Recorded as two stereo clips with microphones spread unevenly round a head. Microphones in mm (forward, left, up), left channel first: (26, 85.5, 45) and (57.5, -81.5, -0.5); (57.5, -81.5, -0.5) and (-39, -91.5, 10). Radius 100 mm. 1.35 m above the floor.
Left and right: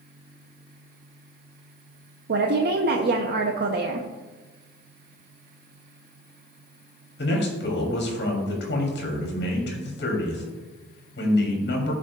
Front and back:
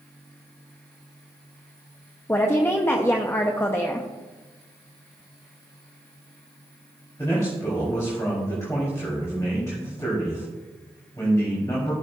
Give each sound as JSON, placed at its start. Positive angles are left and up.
{"t": 2.3, "sound": "a woman speaking", "azimuth_deg": -60, "distance_m": 0.9}
{"t": 7.2, "sound": "a man speaking", "azimuth_deg": 80, "distance_m": 3.5}